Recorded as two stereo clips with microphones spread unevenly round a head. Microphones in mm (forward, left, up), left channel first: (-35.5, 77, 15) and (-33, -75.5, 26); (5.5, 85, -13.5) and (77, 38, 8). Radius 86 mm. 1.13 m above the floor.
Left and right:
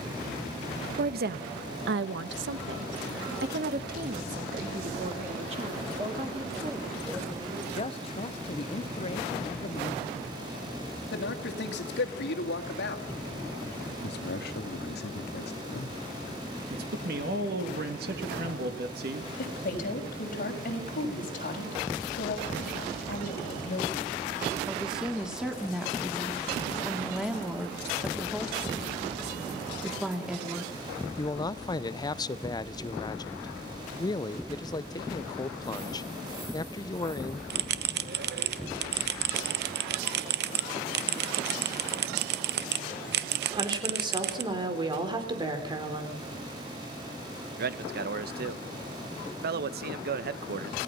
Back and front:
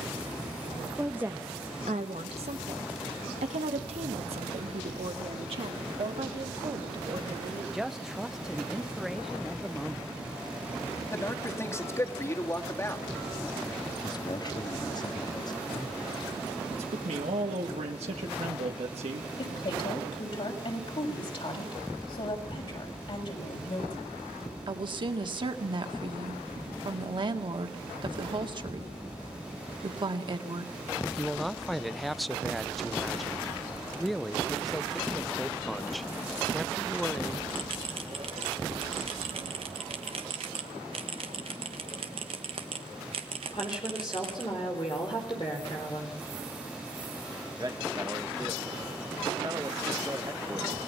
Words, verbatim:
For example, I want something. I cannot obtain that something through the ordinary channel or by my food. Just trust to the inspiration of the moment. The doctor thinks it's good for you to walk about. Especially when something that's Stick me all over in such a tremble, Betsy. If Plato, Plutarch, and Apuleius taught it, but as soon as certain that we and the landlord of the horses, replied Edward. You will not find it half so bad as you imagine. Really, it is like taking a cold plunge. After you are in... Punishment of self-denial we all have to bear, Caroline. Right, ten hours too. Tell us, let's go headquarters.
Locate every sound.
1.0 s a woman speaking: 120° right, 1.2 m; by 7.6 s 20° right, 3 m
7.7 s a man speaking: 70° left, 0.8 m
11.1 s a man speaking: 90° left, 2.5 m
14.0 s a man speaking: 105° left, 1.9 m
16.7 s a man speaking: 55° right, 1.9 m
19.4 s a woman speaking: 125° left, 6 m
24.7 s a woman speaking: 5° right, 2.0 m
31.2 s a man speaking: 85° left, 0.5 m
37.5 s a bell: 90° right, 1.0 m
43.4 s a woman speaking: 150° right, 4.5 m
47.6 s a man speaking: 110° right, 1.0 m